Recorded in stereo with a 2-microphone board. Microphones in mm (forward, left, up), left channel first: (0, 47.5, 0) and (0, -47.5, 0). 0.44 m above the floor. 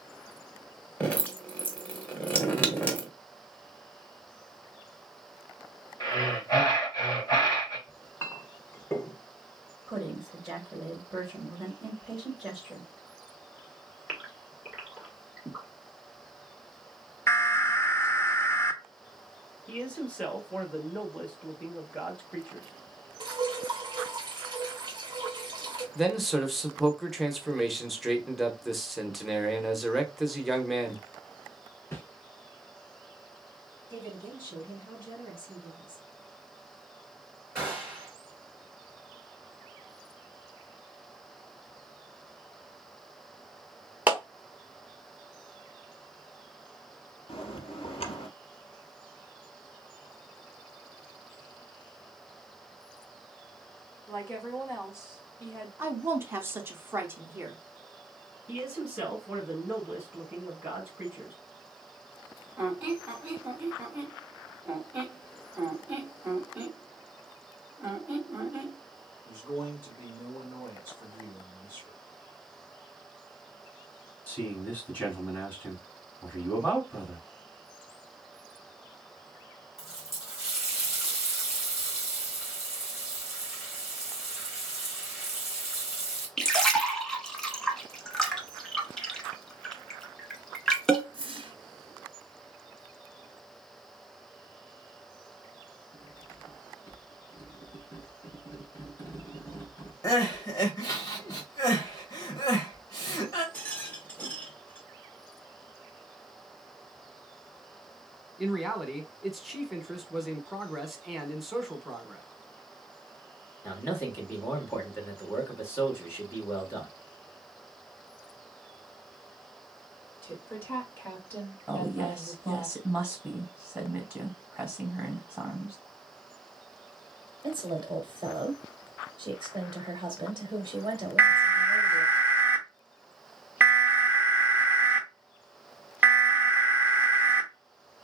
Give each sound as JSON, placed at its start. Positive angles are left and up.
{"t": 1.0, "sound": "dripping", "side_deg": 20, "distance_m": 1.0}
{"t": 6.0, "sound": "breathing", "side_deg": 40, "distance_m": 1.7}
{"t": 7.9, "sound": "a clink", "side_deg": 30, "distance_m": 0.6}
{"t": 9.9, "sound": "a woman speaking", "side_deg": 0, "distance_m": 2.0}
{"t": 14.1, "sound": "a gasp", "side_deg": -5, "distance_m": 1.3}
{"t": 17.3, "sound": "an alarm", "side_deg": 25, "distance_m": 0.5}
{"t": 19.7, "sound": "a man speaking", "side_deg": 10, "distance_m": 1.3}
{"t": 23.2, "sound": "dripping", "side_deg": -50, "distance_m": 1.0}
{"t": 25.9, "sound": "a man speaking", "side_deg": 0, "distance_m": 0.7}
{"t": 31.9, "sound": "a whoosh", "side_deg": 25, "distance_m": 0.8}
{"t": 33.9, "sound": "a woman speaking", "side_deg": 25, "distance_m": 2.5}
{"t": 37.5, "sound": "a gunshot", "side_deg": 5, "distance_m": 2.5}
{"t": 44.1, "sound": "a clap", "side_deg": -15, "distance_m": 1.1}
{"t": 47.3, "sound": "a bell", "side_deg": 80, "distance_m": 0.8}
{"t": 54.1, "sound": "a woman speaking", "side_deg": 25, "distance_m": 1.8}
{"t": 55.8, "sound": "a woman speaking", "side_deg": -25, "distance_m": 0.8}
{"t": 58.5, "sound": "a man speaking", "side_deg": -10, "distance_m": 2.0}
{"t": 62.6, "sound": "a squeak", "side_deg": -15, "distance_m": 1.1}
{"t": 69.2, "sound": "a man speaking", "side_deg": 25, "distance_m": 1.6}
{"t": 74.3, "sound": "a man speaking", "side_deg": 20, "distance_m": 2.5}
{"t": 79.8, "sound": "a running tap", "side_deg": -5, "distance_m": 1.8}
{"t": 86.4, "sound": "a splash", "side_deg": 5, "distance_m": 0.9}
{"t": 91.1, "sound": "a whoosh", "side_deg": -70, "distance_m": 1.0}
{"t": 95.9, "sound": "cutlery clinking", "side_deg": 35, "distance_m": 1.8}
{"t": 100.0, "sound": "crying", "side_deg": 35, "distance_m": 2.0}
{"t": 103.5, "sound": "a rattle", "side_deg": 15, "distance_m": 1.0}
{"t": 108.4, "sound": "a man speaking", "side_deg": 0, "distance_m": 0.9}
{"t": 113.6, "sound": "a man speaking", "side_deg": 25, "distance_m": 1.4}
{"t": 120.2, "sound": "a woman speaking", "side_deg": 20, "distance_m": 2.0}
{"t": 121.7, "sound": "a woman speaking", "side_deg": -15, "distance_m": 1.8}
{"t": 127.4, "sound": "a woman speaking", "side_deg": -45, "distance_m": 1.0}
{"t": 131.2, "sound": "an alarm", "side_deg": -20, "distance_m": 0.8}